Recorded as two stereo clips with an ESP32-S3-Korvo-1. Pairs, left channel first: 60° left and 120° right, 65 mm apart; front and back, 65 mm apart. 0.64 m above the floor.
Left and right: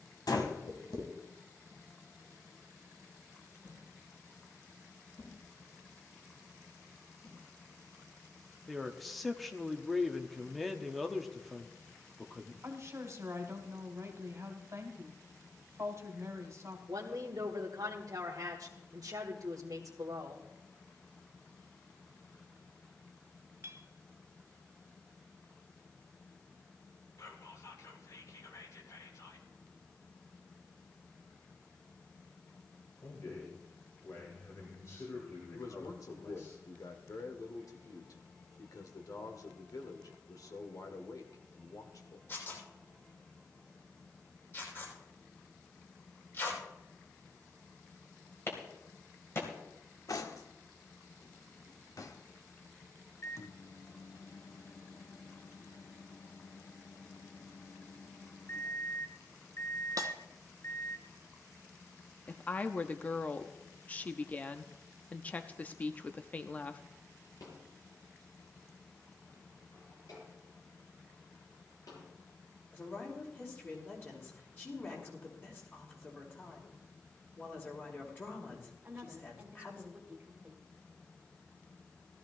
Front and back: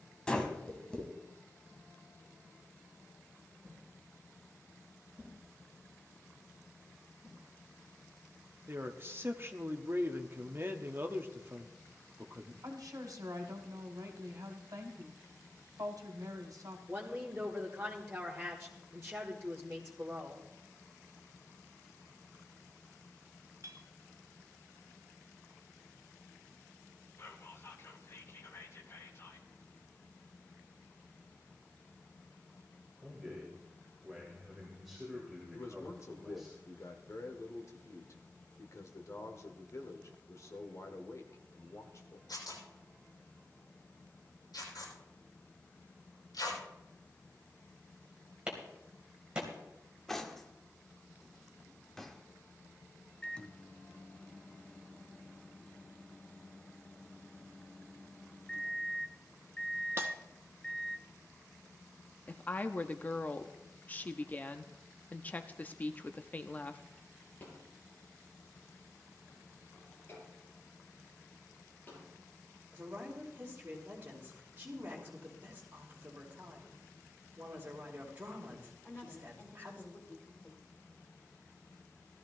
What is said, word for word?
They are exceptionally brave and commanding others to find Bokagi. I'm sure, sir, I don't know rightly how to thank you. Faltered Mary's soft. One leaned over the conning tower hatch and shouted to his mates below. Homegate, when having considerably it was once a wolf who got very little to eat because the dogs of the village were so wide awake and watchful. If I were the girl, she began, and checked the speech with a faint laugh. As a writer of history and legends, she ranks with the best authors of her time. While as a writer of dramas, she stands heavily.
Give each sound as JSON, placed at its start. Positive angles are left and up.
{"t": 0.3, "sound": "breathing", "azimuth_deg": 80, "distance_m": 1.6}
{"t": 1.7, "sound": "a whoosh", "azimuth_deg": 100, "distance_m": 8.0}
{"t": 8.7, "sound": "a man speaking", "azimuth_deg": 150, "distance_m": 1.0}
{"t": 12.6, "sound": "a woman speaking", "azimuth_deg": -160, "distance_m": 1.8}
{"t": 16.9, "sound": "a woman speaking", "azimuth_deg": -110, "distance_m": 1.5}
{"t": 23.6, "sound": "a clink", "azimuth_deg": -160, "distance_m": 1.0}
{"t": 27.2, "sound": "whispering", "azimuth_deg": 40, "distance_m": 2.5}
{"t": 33.0, "sound": "a man speaking", "azimuth_deg": 95, "distance_m": 3.0}
{"t": 35.5, "sound": "a man speaking", "azimuth_deg": 35, "distance_m": 1.5}
{"t": 42.3, "sound": "tearing paper", "azimuth_deg": 10, "distance_m": 7.0}
{"t": 48.5, "sound": "a clap", "azimuth_deg": 110, "distance_m": 3.0}
{"t": 50.1, "sound": "cutlery clinking", "azimuth_deg": 85, "distance_m": 1.0}
{"t": 53.2, "sound": "a microwave", "azimuth_deg": 70, "distance_m": 0.7}
{"t": 60.0, "sound": "breaking glass", "azimuth_deg": -125, "distance_m": 1.1}
{"t": 62.3, "sound": "a woman speaking", "azimuth_deg": 30, "distance_m": 0.6}
{"t": 67.4, "sound": "a rattle", "azimuth_deg": 60, "distance_m": 8.0}
{"t": 72.7, "sound": "a woman speaking", "azimuth_deg": 115, "distance_m": 4.5}
{"t": 78.8, "sound": "a woman speaking", "azimuth_deg": -55, "distance_m": 2.5}